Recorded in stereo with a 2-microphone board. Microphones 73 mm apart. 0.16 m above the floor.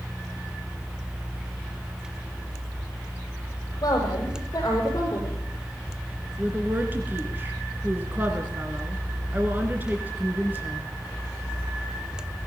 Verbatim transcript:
Well then, where are the bumblebee? With a word to Geach, who is a clever fellow, I will undertake to convince him.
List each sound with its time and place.
3.8 s a woman speaking: 55° left (ahead or behind), 8 m; by 5.4 s 50° left (ahead or behind), 8.5 m
6.4 s a woman speaking: 25° right (ahead or behind), 2 m